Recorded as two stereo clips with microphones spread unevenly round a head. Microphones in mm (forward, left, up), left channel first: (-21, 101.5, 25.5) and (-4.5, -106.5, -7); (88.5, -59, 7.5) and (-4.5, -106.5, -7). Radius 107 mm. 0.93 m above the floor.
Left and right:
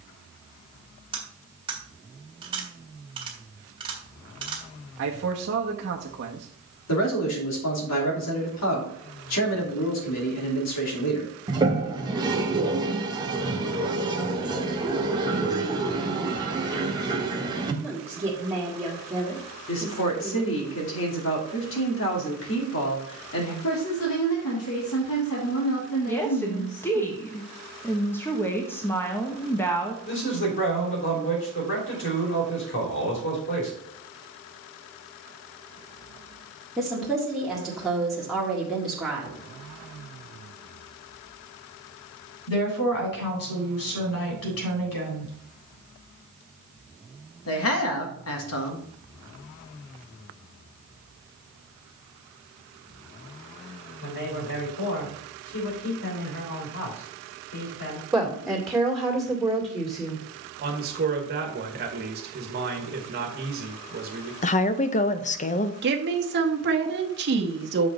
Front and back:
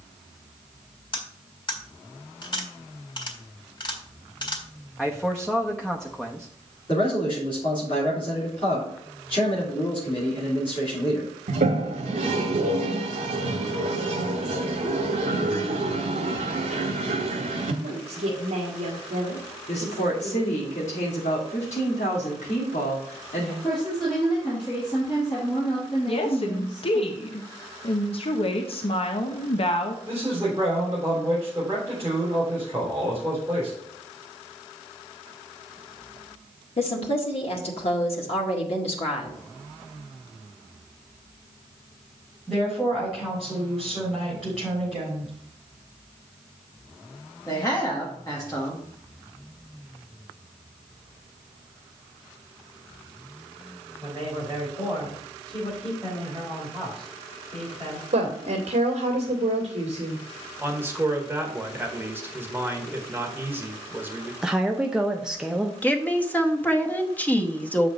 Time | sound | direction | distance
1.1 | cutlery clinking | 15° right | 1.9 m
5.0 | a man speaking | 60° right | 1.0 m
6.9 | a man speaking | 95° left | 2.5 m
11.5 | a toilet flushing | 160° right | 1.2 m
17.8 | a woman speaking | 165° right | 1.8 m
19.7 | a woman speaking | 60° left | 2 m
23.6 | a woman speaking | 90° left | 1.4 m
26.1 | a woman speaking | 10° left | 1.0 m
30.1 | a man speaking | 130° left | 3 m
36.8 | a woman speaking | 5° left | 1.8 m
42.5 | a woman speaking | 115° left | 4 m
47.5 | a man speaking | 105° left | 1.5 m
54.0 | a man speaking | 110° left | 4 m
58.1 | a woman speaking | 175° right | 2.5 m
60.6 | a man speaking | 95° right | 1.4 m
64.4 | a woman speaking | 140° left | 0.5 m
65.8 | a woman speaking | 50° right | 1.2 m